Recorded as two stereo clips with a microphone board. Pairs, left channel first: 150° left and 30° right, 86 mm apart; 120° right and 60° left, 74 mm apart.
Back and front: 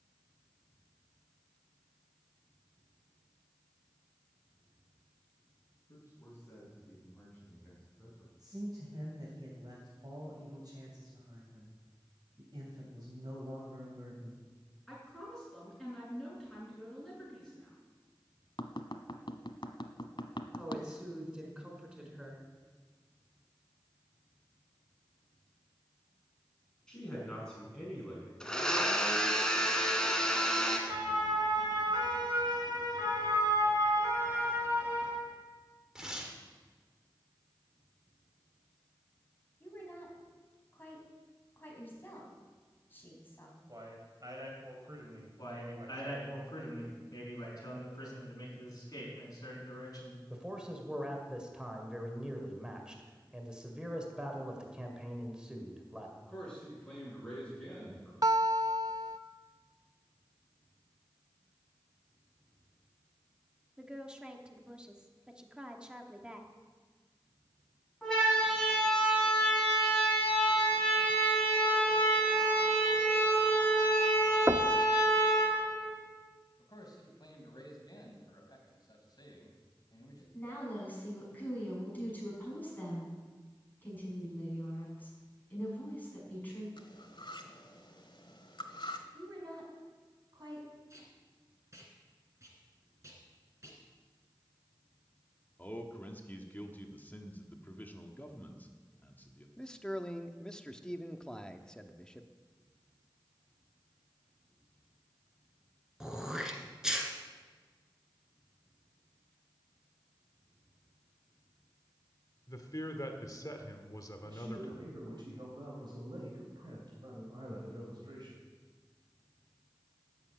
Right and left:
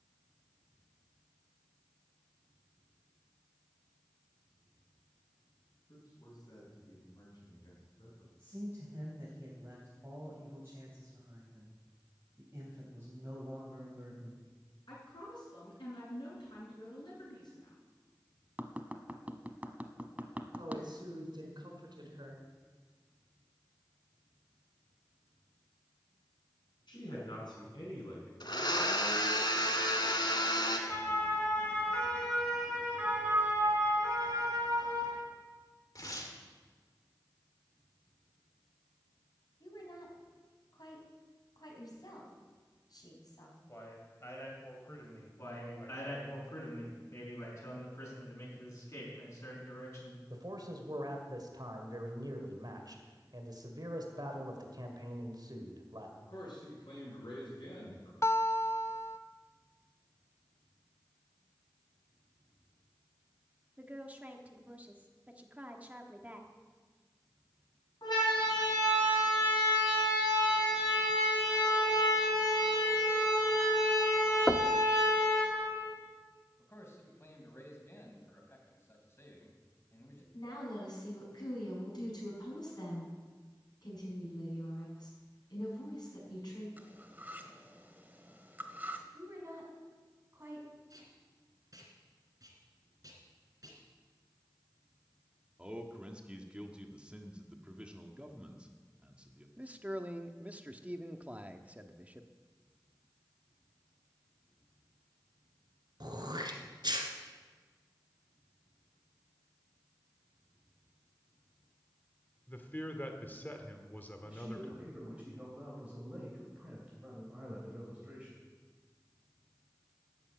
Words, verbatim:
Seemed to him that he had left all evil chances behind him. The infant was no longer a burden. I promised them, and I've no time to go to Liberty's now. Oh, it soothed and comforted her. She had not seen any lightning before. Why, I'd act more prudently, Why, maybe by I'd act telling more prudently, maybe by telling the prisoner to make his escape in a certain direction. The forces were at this time very nearly matched, and the severest battle of the campaign ensued. Of course, he claimed to raise again. The girl shrank to the bushes, but she cried sharply back. Of course, he claimed to raise again for effecting such a saving, in which... Now let us see what Kuya will do to oppose them, continued Lady Aurex, in a voice that betrayed... You were not quite... Oh, Kerensky is guilty of the sins of the provisional government, answered the... Miss Sterling, Mister Stephen Clyde, said the bishop. The fear that beset him was of another kind. The paper which he held up was a lake of print to run an island of illustration.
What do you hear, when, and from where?
5.9 s a man speaking: 160° right, 5.5 m; by 8.3 s 125° right, 5 m
8.4 s a man speaking: 5° left, 3.5 m
14.9 s a woman speaking: 125° right, 7.5 m
18.6 s tapping: 130° left, 0.9 m
20.6 s a woman speaking: 45° left, 4.5 m
26.9 s a man speaking: 130° right, 7 m
28.4 s a blender: 130° right, 1.6 m
30.9 s a siren: 60° right, 4 m; by 35.2 s 45° left, 3.5 m
36.0 s tearing paper: 110° right, 1.9 m
39.6 s a woman speaking: 145° right, 4 m
43.7 s a man speaking: 70° right, 3 m
45.4 s a man speaking: 165° right, 5.5 m
50.3 s a man speaking: 50° left, 2 m
56.2 s a man speaking: 130° right, 7.5 m
58.2 s a guitar: 75° right, 0.6 m
63.8 s a woman speaking: 35° left, 1.2 m
68.0 s a siren: 125° right, 6.5 m; by 75.5 s 170° right, 3.5 m
74.5 s knocking: 50° right, 0.5 m
76.6 s a man speaking: 175° right, 3 m
80.3 s a woman speaking: 140° right, 5.5 m
86.8 s cutlery clinking: 125° left, 1.3 m
89.1 s a woman speaking: 5° left, 5 m
90.9 s tape being pulled: 25° left, 3 m
95.6 s a man speaking: 115° left, 1.3 m
99.6 s a man speaking: 85° left, 0.8 m
106.0 s throat clearing: 55° left, 1.7 m
112.5 s a man speaking: straight behind, 1.5 m
114.2 s a man speaking: 10° right, 3 m